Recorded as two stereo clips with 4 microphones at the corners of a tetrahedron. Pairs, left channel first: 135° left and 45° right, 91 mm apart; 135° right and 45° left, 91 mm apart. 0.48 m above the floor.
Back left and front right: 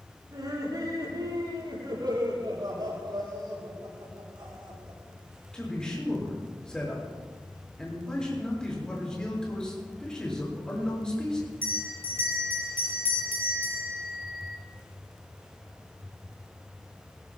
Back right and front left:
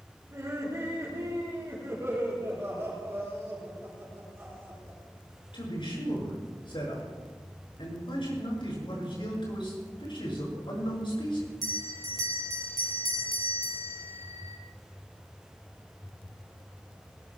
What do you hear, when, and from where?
0.3 s laughter: 10° right, 8.5 m; by 5.0 s 20° right, 12.5 m
5.5 s a man speaking: 145° right, 6.5 m
11.6 s a bell: 15° left, 2.5 m